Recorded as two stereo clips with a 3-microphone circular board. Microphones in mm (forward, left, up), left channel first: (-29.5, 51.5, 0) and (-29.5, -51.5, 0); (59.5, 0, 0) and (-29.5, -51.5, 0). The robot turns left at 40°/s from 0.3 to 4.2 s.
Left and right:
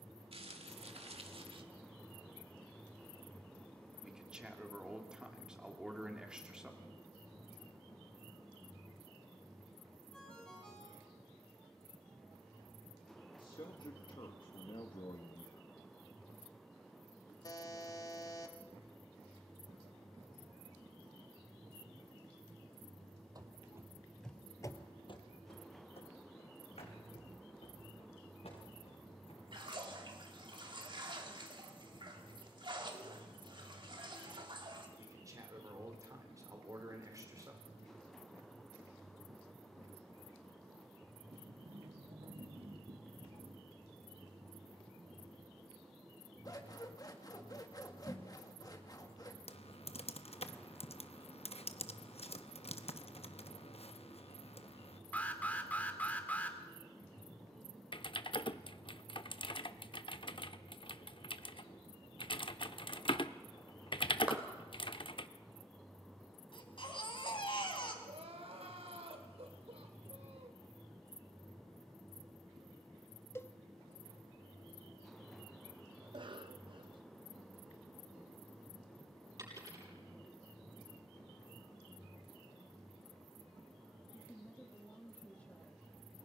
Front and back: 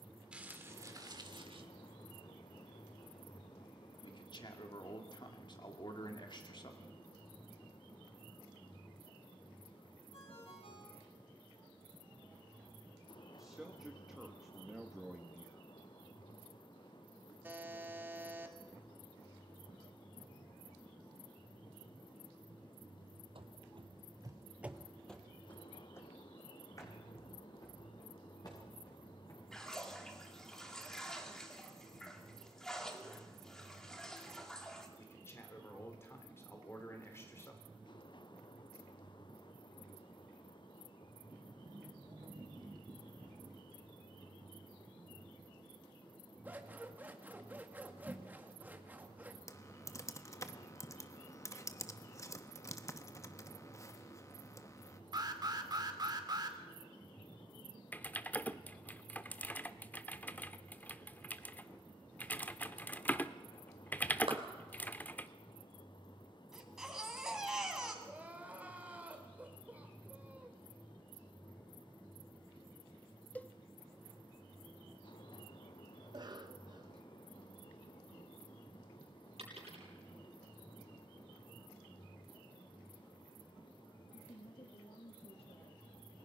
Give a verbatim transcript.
We can chat over old times. I'll order an extra something. Seljuk Turks were now drawing near. Order an extra something.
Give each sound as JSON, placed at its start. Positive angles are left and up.
{"t": 0.3, "sound": "crumpling", "azimuth_deg": -70, "distance_m": 1.9}
{"t": 4.0, "sound": "a man speaking", "azimuth_deg": 0, "distance_m": 2.0}
{"t": 10.1, "sound": "a ringtone", "azimuth_deg": 10, "distance_m": 6.5}
{"t": 13.4, "sound": "a man speaking", "azimuth_deg": 125, "distance_m": 1.4}
{"t": 17.4, "sound": "a buzzer", "azimuth_deg": 140, "distance_m": 2.0}
{"t": 23.4, "sound": "running footsteps", "azimuth_deg": -135, "distance_m": 2.0}
{"t": 29.5, "sound": "a splash", "azimuth_deg": -55, "distance_m": 2.5}
{"t": 35.0, "sound": "a man speaking", "azimuth_deg": -35, "distance_m": 3.5}
{"t": 41.3, "sound": "a sliding door", "azimuth_deg": -105, "distance_m": 1.9}
{"t": 46.5, "sound": "scissors", "azimuth_deg": 140, "distance_m": 1.8}
{"t": 49.5, "sound": "typing on a keyboard", "azimuth_deg": 90, "distance_m": 0.9}
{"t": 55.1, "sound": "an alarm", "azimuth_deg": 165, "distance_m": 2.0}
{"t": 57.9, "sound": "typing on a keyboard", "azimuth_deg": 100, "distance_m": 0.7}
{"t": 64.3, "sound": "a clap", "azimuth_deg": -170, "distance_m": 4.0}
{"t": 66.5, "sound": "a baby crying", "azimuth_deg": 125, "distance_m": 3.0}
{"t": 68.0, "sound": "crying", "azimuth_deg": -75, "distance_m": 2.5}
{"t": 73.3, "sound": "a cowbell", "azimuth_deg": 85, "distance_m": 0.6}
{"t": 76.0, "sound": "a cough", "azimuth_deg": -115, "distance_m": 0.6}
{"t": 79.4, "sound": "a dropped coin", "azimuth_deg": -140, "distance_m": 10.0}
{"t": 84.1, "sound": "a woman speaking", "azimuth_deg": 15, "distance_m": 1.6}